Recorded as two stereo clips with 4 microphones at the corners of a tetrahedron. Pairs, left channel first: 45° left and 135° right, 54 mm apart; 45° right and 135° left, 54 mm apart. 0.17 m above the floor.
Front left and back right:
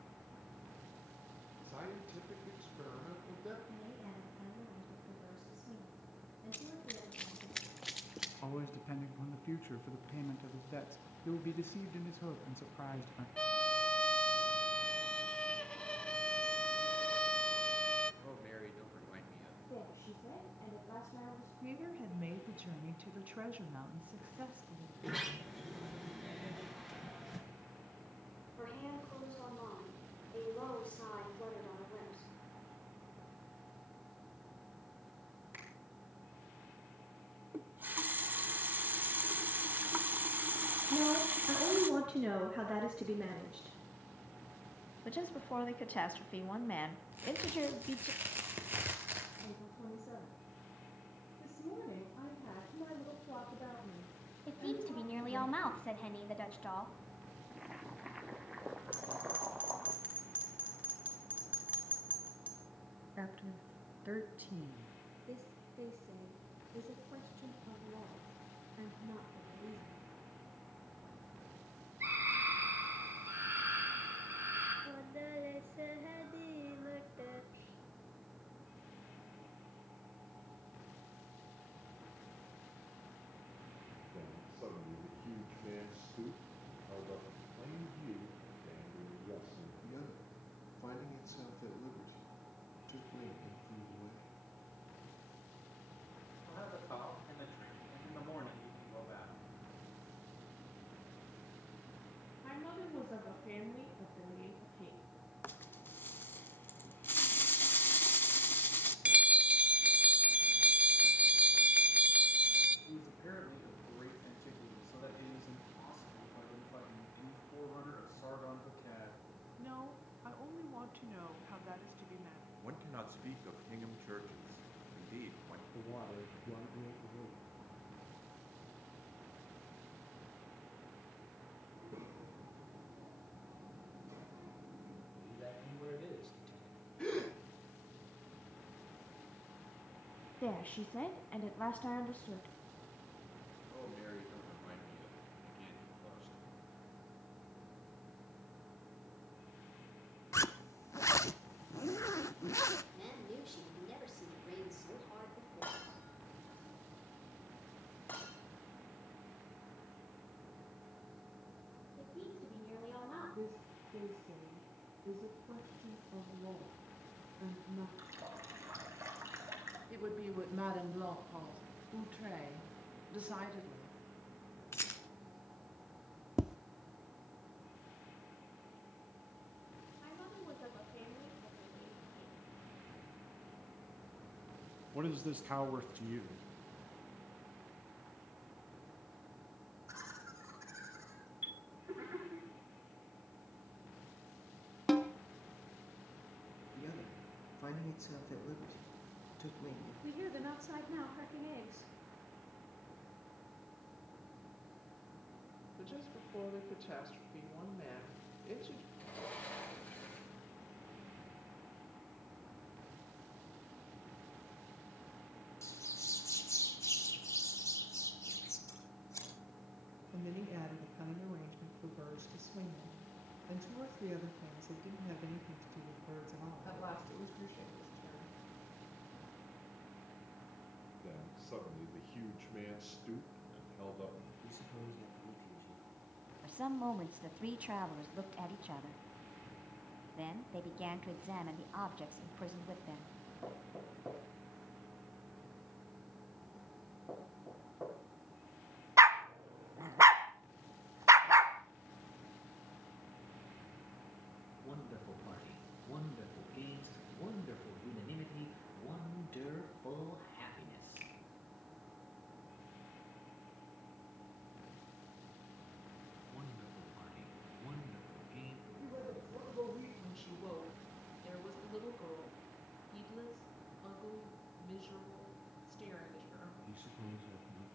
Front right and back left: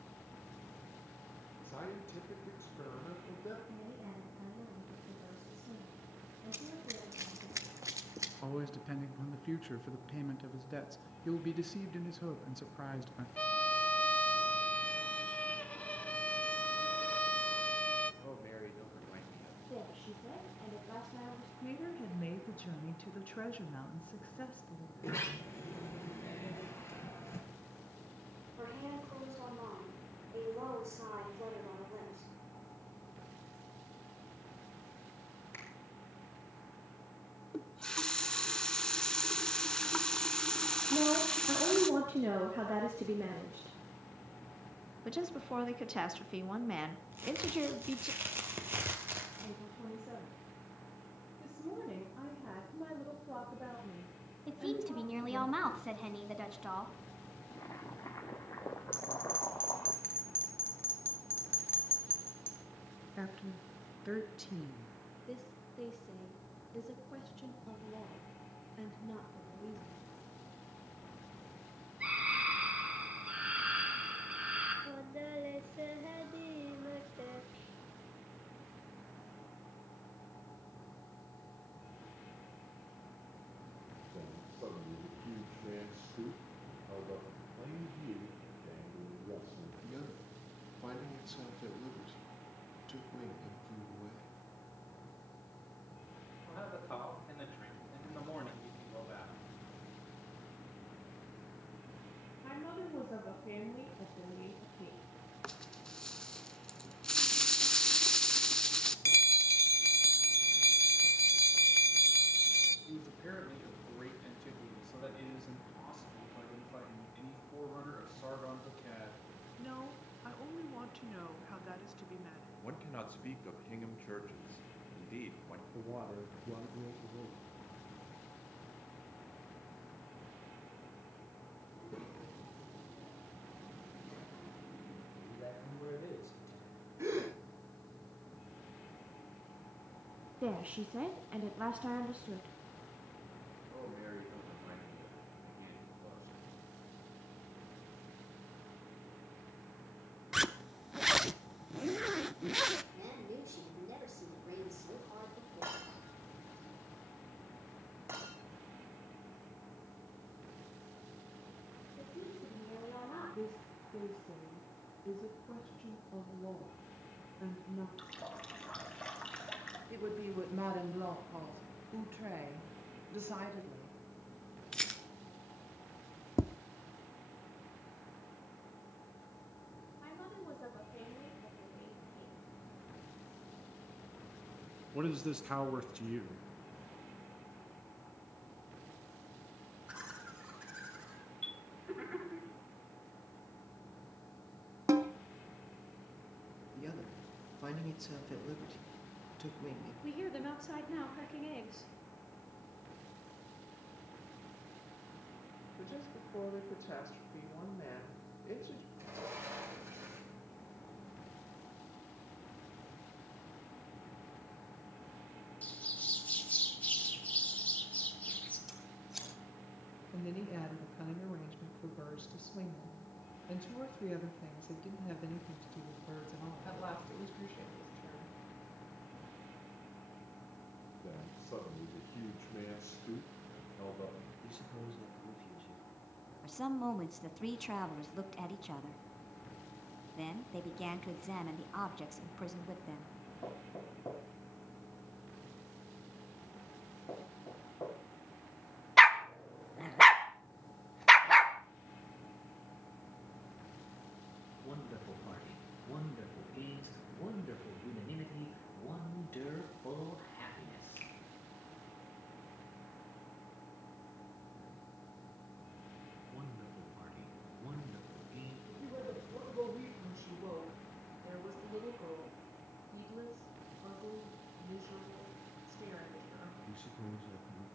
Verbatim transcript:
Scientific experiment will definitely add a clever way to traverse the swamp. Until it realizes always depending on the future for the payment of his debts, he will be deceived in his hope and surprised by Oh, Mary, don't remind me of it. There, she said, and at last I was... Peter had made the journey to the treasure mountain successfully. Her hand closed on mine. A low sigh fluttered on her lips. No, I only want to know how that is to be managed. But just before the catastrophe, one man introduced... April twenty-seventh. This morning I had my little flock about me. It seems to be nearly all mouth, said Henny, the Dutch doll. Chapter thirteen. This, they say, is a question of love, and not of reason. Then suddenly the huge man stooped, held up in plain view the angrily wrestling. The other, finding itself at liberty, took wing and flew away. We'll have the talk and the drink, and in the morning you can go back. My mother was of a family affiliate of kings. It was apparently of great antiquity, so that it is impossible to identify any forerunner of Sargon of Akkad. No, I only want to know how that is to be managed. One cannot speak of Hingham churches. Indeed, one... The water one great road. Maybe that knew where it is, Lieutenant. There, she said, and at last I understood. Oh, Mary, don't remind me of it. Again, he blushed. Anne knew she had never seen it rain so hard before. It seems to be nearly all mouth. This, they say, is a question of law, and not... It would be what Madame Blanc calls outré, decidedly. My mother was of a family affiliate of kings. What is this cow worth to you? The other, finding itself at liberty, took wing. We hear them outside now, cracking eggs. But just before the catastrophe, one man introduced... And then he added a cunning arrangement for birds to swing on, and two or three other things that didn't have anything to do with birds at all. At last it was Cruchetia's turn. Then suddenly the huge man stooped and held up. You suppose that can refuse you? For some moments the three travelers looked at each other. Then they began to examine the objects imprisoned with them. Wonderful party, wonderful games, wonderful unanimity, wonderful happiness. Wonderful party, wonderful games. If you had a foot of a week when she woke, there was the little girl, heedless, ugly, miserable, staring at her. Do you suppose that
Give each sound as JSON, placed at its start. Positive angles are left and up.
{"t": 1.6, "sound": "a man speaking", "azimuth_deg": -90, "distance_m": 4.0}
{"t": 3.7, "sound": "a woman speaking", "azimuth_deg": 145, "distance_m": 6.0}
{"t": 6.5, "sound": "running footsteps", "azimuth_deg": 100, "distance_m": 1.6}
{"t": 8.4, "sound": "a man speaking", "azimuth_deg": 40, "distance_m": 1.7}
{"t": 13.4, "sound": "a violin", "azimuth_deg": -15, "distance_m": 0.6}
{"t": 18.2, "sound": "a man speaking", "azimuth_deg": -30, "distance_m": 2.5}
{"t": 19.7, "sound": "a woman speaking", "azimuth_deg": 40, "distance_m": 4.5}
{"t": 21.6, "sound": "a woman speaking", "azimuth_deg": -90, "distance_m": 2.0}
{"t": 24.9, "sound": "a sliding door", "azimuth_deg": -50, "distance_m": 3.5}
{"t": 28.6, "sound": "a woman speaking", "azimuth_deg": 110, "distance_m": 9.5}
{"t": 35.5, "sound": "a finger snap", "azimuth_deg": -85, "distance_m": 7.0}
{"t": 37.5, "sound": "a running tap", "azimuth_deg": -110, "distance_m": 0.8}
{"t": 40.9, "sound": "a woman speaking", "azimuth_deg": 160, "distance_m": 2.5}
{"t": 45.0, "sound": "a woman speaking", "azimuth_deg": 70, "distance_m": 1.4}
{"t": 47.1, "sound": "a crack", "azimuth_deg": 175, "distance_m": 2.0}
{"t": 49.4, "sound": "a woman speaking", "azimuth_deg": 55, "distance_m": 5.0}
{"t": 54.5, "sound": "a woman speaking", "azimuth_deg": 65, "distance_m": 1.7}
{"t": 57.5, "sound": "boiling", "azimuth_deg": -55, "distance_m": 1.4}
{"t": 58.9, "sound": "a bell", "azimuth_deg": -80, "distance_m": 2.5}
{"t": 63.2, "sound": "a woman speaking", "azimuth_deg": -145, "distance_m": 1.3}
{"t": 65.3, "sound": "a woman speaking", "azimuth_deg": -135, "distance_m": 4.5}
{"t": 72.0, "sound": "a scream", "azimuth_deg": -165, "distance_m": 4.5}
{"t": 74.8, "sound": "singing", "azimuth_deg": 180, "distance_m": 1.8}
{"t": 77.5, "sound": "whispering", "azimuth_deg": -160, "distance_m": 5.5}
{"t": 84.1, "sound": "a man speaking", "azimuth_deg": 165, "distance_m": 4.0}
{"t": 89.8, "sound": "a man speaking", "azimuth_deg": 40, "distance_m": 5.0}
{"t": 96.4, "sound": "a man speaking", "azimuth_deg": 10, "distance_m": 8.0}
{"t": 102.4, "sound": "a woman speaking", "azimuth_deg": -15, "distance_m": 4.0}
{"t": 105.4, "sound": "a rattle", "azimuth_deg": 20, "distance_m": 0.8}
{"t": 109.0, "sound": "a bell", "azimuth_deg": -70, "distance_m": 0.6}
{"t": 112.9, "sound": "a man speaking", "azimuth_deg": 35, "distance_m": 7.0}
{"t": 119.6, "sound": "a woman speaking", "azimuth_deg": -150, "distance_m": 1.6}
{"t": 122.6, "sound": "a man speaking", "azimuth_deg": -100, "distance_m": 2.5}
{"t": 125.7, "sound": "a man speaking", "azimuth_deg": 85, "distance_m": 2.5}
{"t": 131.7, "sound": "a child speaking", "azimuth_deg": -115, "distance_m": 4.5}
{"t": 135.1, "sound": "a man speaking", "azimuth_deg": -35, "distance_m": 9.0}
{"t": 137.0, "sound": "a gasp", "azimuth_deg": 120, "distance_m": 8.5}
{"t": 140.4, "sound": "a woman speaking", "azimuth_deg": 90, "distance_m": 1.3}
{"t": 143.7, "sound": "a man speaking", "azimuth_deg": 135, "distance_m": 6.0}
{"t": 150.3, "sound": "a zipper", "azimuth_deg": 50, "distance_m": 0.6}
{"t": 152.9, "sound": "a woman speaking", "azimuth_deg": 140, "distance_m": 8.5}
{"t": 155.6, "sound": "breaking glass", "azimuth_deg": 100, "distance_m": 8.0}
{"t": 162.0, "sound": "a woman speaking", "azimuth_deg": -25, "distance_m": 7.5}
{"t": 163.3, "sound": "a woman speaking", "azimuth_deg": -125, "distance_m": 3.5}
{"t": 168.0, "sound": "a running tap", "azimuth_deg": -115, "distance_m": 2.5}
{"t": 169.9, "sound": "a woman speaking", "azimuth_deg": 165, "distance_m": 3.0}
{"t": 174.7, "sound": "a rattle", "azimuth_deg": 25, "distance_m": 1.7}
{"t": 176.4, "sound": "tapping", "azimuth_deg": -55, "distance_m": 0.7}
{"t": 180.0, "sound": "a woman speaking", "azimuth_deg": -5, "distance_m": 6.5}
{"t": 184.9, "sound": "a man speaking", "azimuth_deg": -165, "distance_m": 1.1}
{"t": 189.9, "sound": "laughter", "azimuth_deg": -160, "distance_m": 8.5}
{"t": 191.4, "sound": "a chime", "azimuth_deg": -110, "distance_m": 0.6}
{"t": 194.9, "sound": "a snare drum", "azimuth_deg": 135, "distance_m": 1.5}
{"t": 196.8, "sound": "a man speaking", "azimuth_deg": 40, "distance_m": 4.0}
{"t": 200.0, "sound": "a woman speaking", "azimuth_deg": -120, "distance_m": 3.5}
{"t": 205.8, "sound": "a woman speaking", "azimuth_deg": -30, "distance_m": 5.5}
{"t": 208.9, "sound": "a sliding door", "azimuth_deg": 105, "distance_m": 3.0}
{"t": 215.6, "sound": "a bird", "azimuth_deg": 15, "distance_m": 1.6}
{"t": 218.7, "sound": "scissors", "azimuth_deg": 50, "distance_m": 8.0}
{"t": 220.1, "sound": "a woman speaking", "azimuth_deg": -110, "distance_m": 4.5}
{"t": 226.6, "sound": "a woman speaking", "azimuth_deg": 15, "distance_m": 7.0}
{"t": 231.0, "sound": "a man speaking", "azimuth_deg": -50, "distance_m": 4.0}
{"t": 234.4, "sound": "a man speaking", "azimuth_deg": 70, "distance_m": 3.5}
{"t": 236.4, "sound": "a woman speaking", "azimuth_deg": -125, "distance_m": 1.2}
{"t": 243.4, "sound": "knocking", "azimuth_deg": -55, "distance_m": 9.0}
{"t": 249.0, "sound": "a dog barking", "azimuth_deg": -130, "distance_m": 0.7}
{"t": 254.6, "sound": "a man speaking", "azimuth_deg": -5, "distance_m": 5.5}
{"t": 261.0, "sound": "a finger snap", "azimuth_deg": -80, "distance_m": 3.5}
{"t": 266.3, "sound": "a man speaking", "azimuth_deg": 155, "distance_m": 2.5}
{"t": 268.7, "sound": "a man speaking", "azimuth_deg": -160, "distance_m": 5.5}
{"t": 270.0, "sound": "a woman speaking", "azimuth_deg": 130, "distance_m": 6.0}
{"t": 276.7, "sound": "a man speaking", "azimuth_deg": -95, "distance_m": 1.7}